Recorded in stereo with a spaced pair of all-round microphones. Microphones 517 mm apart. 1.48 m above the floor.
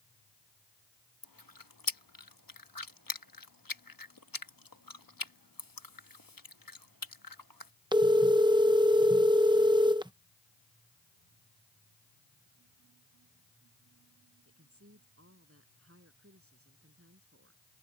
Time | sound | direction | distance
1.2 | chewing | 40° left (ahead or behind) | ?
7.9 | a phone ringing | 10° right (ahead or behind) | ?
14.4 | a woman speaking | 25° right (ahead or behind) | ?